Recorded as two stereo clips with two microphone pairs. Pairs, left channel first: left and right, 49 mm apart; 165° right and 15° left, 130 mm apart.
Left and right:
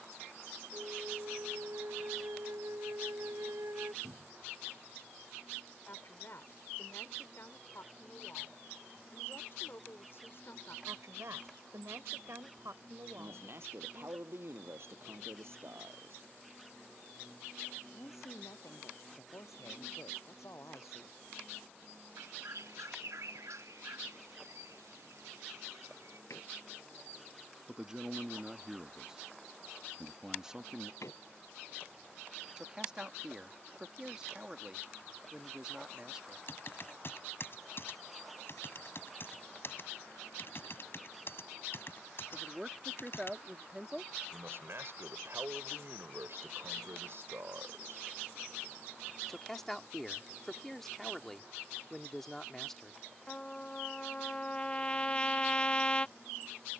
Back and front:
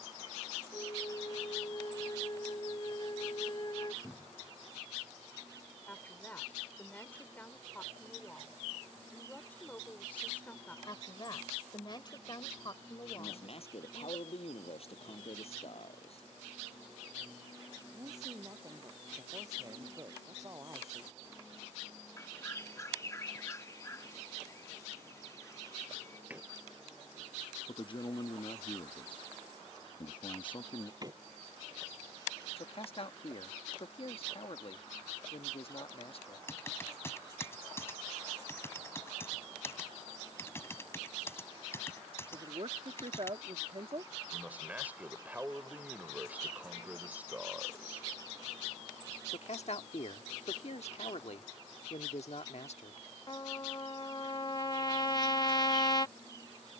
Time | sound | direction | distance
0.7 | a flute | 105° right | ?
4.0 | a cupboard door | 90° right | ?
5.9 | a woman speaking | 120° left | ?
10.9 | a woman speaking | 110° right | ?
13.2 | a man speaking | 125° right | ?
17.9 | a man speaking | 80° left | ?
22.2 | a bird | 95° right | ?
26.3 | a door slam | 95° left | ?
27.7 | a man speaking | 160° right | ?
31.0 | a door slam | 75° left | ?
32.6 | a man speaking | 160° right | ?
36.5 | typing on a keyboard | 125° left | ?
42.3 | a woman speaking | 15° right | ?
44.3 | a man speaking | 60° right | ?
49.3 | a man speaking | 170° left | ?
53.3 | a trumpet | 150° left | ?